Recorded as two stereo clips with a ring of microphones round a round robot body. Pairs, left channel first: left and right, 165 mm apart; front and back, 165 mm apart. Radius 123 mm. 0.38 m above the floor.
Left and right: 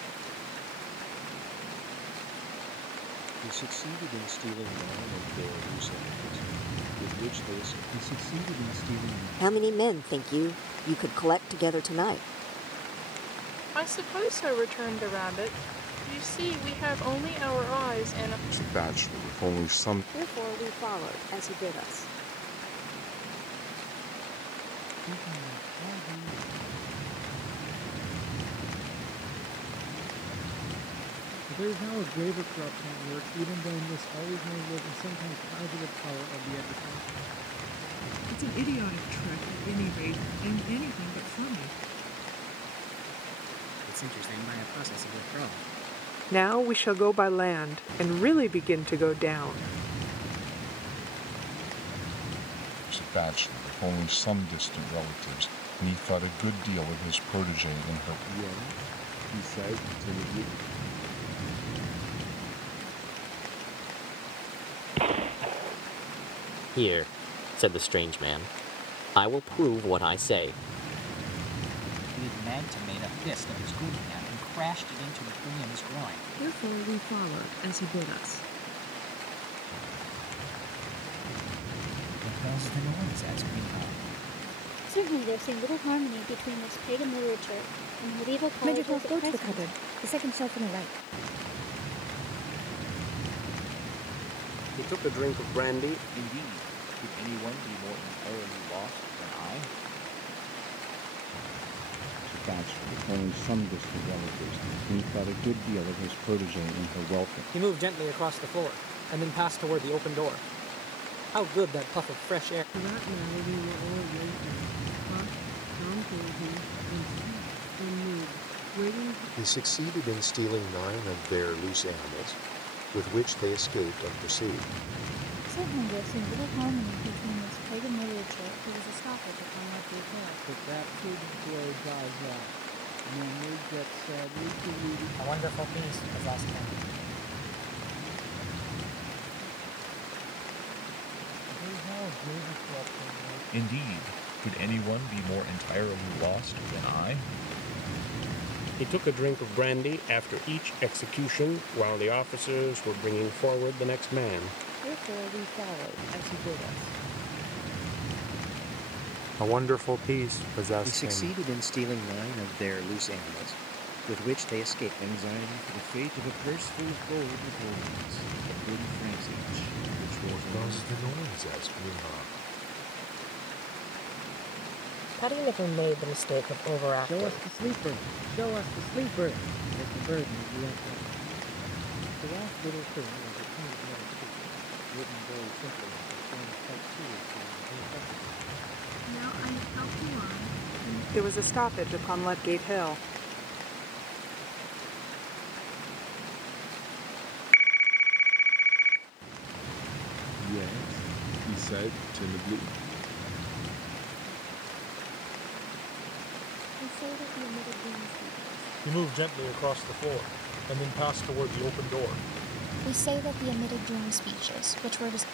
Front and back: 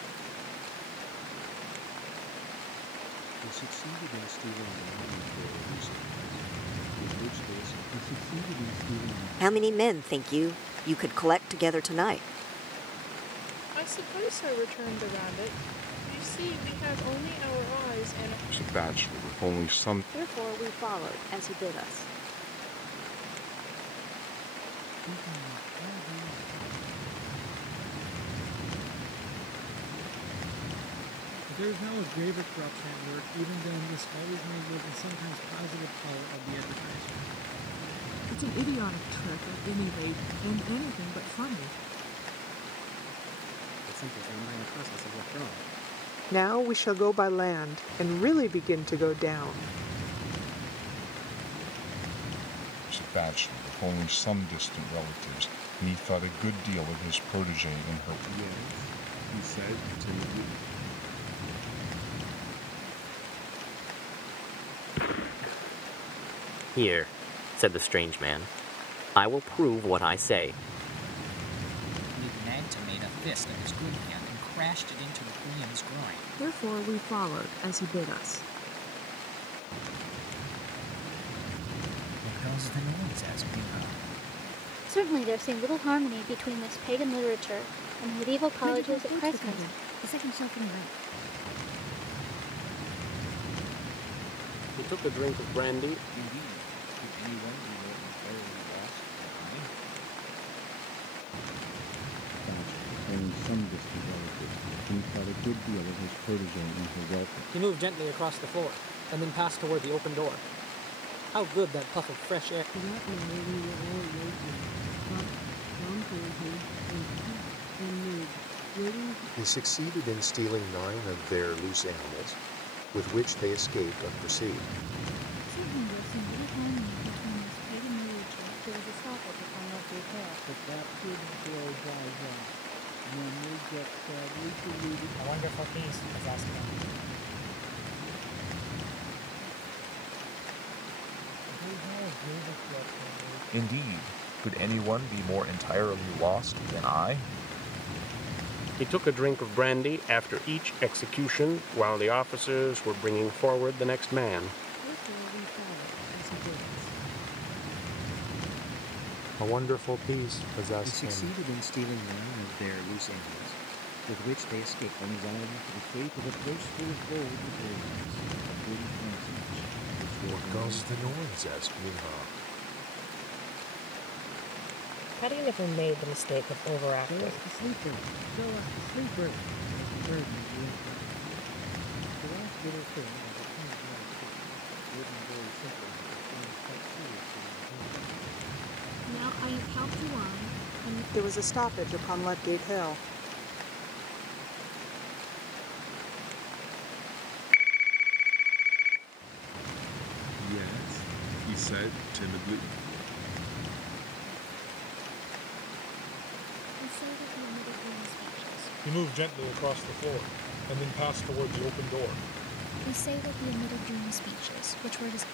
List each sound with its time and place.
3.4 s a man speaking: 35° right
7.9 s a man speaking: 75° right
9.4 s a woman speaking: 95° left
13.8 s a woman speaking: 5° left
18.5 s a man speaking: 60° left
20.1 s a woman speaking: 70° left
25.1 s a man speaking: 140° right
31.5 s a man speaking: straight behind
38.3 s a woman speaking: 60° left
43.9 s a man speaking: 80° right
46.3 s a woman speaking: 30° left
52.9 s a man speaking: 40° left
58.3 s a man speaking: 165° right
65.0 s a gunshot: 40° right
66.8 s a man speaking: 65° left
72.2 s a man speaking: straight behind
76.4 s a woman speaking: 70° left
82.2 s a man speaking: 145° right
84.9 s a woman speaking: 95° left
88.6 s a woman speaking: 15° right
94.8 s a man speaking: 35° left
96.2 s a man speaking: 10° left
102.2 s a man speaking: 50° right
107.5 s a man speaking: 140° right
112.7 s a woman speaking: 70° right
119.4 s a man speaking: 50° left
125.5 s a woman speaking: 20° right
128.7 s a woman speaking: 90° right
130.5 s a woman speaking: 60° right
135.2 s a man speaking: 30° left
141.5 s a man speaking: 165° right
143.5 s a man speaking: 110° left
148.8 s a man speaking: 80° left
154.8 s a woman speaking: 10° right
159.4 s a man speaking: 30° right
160.8 s a man speaking: straight ahead
165.0 s a man speaking: 65° right
170.3 s a man speaking: 140° left
175.2 s a woman speaking: 35° left
177.0 s a man speaking: 5° left
182.2 s a man speaking: 30° left
189.1 s a woman speaking: 125° left
191.1 s a woman speaking: 25° left
197.5 s a phone ringing: 15° left
200.4 s a man speaking: 160° right
206.8 s a woman speaking: 170° right
208.8 s a man speaking: 35° left
212.8 s a woman speaking: 30° right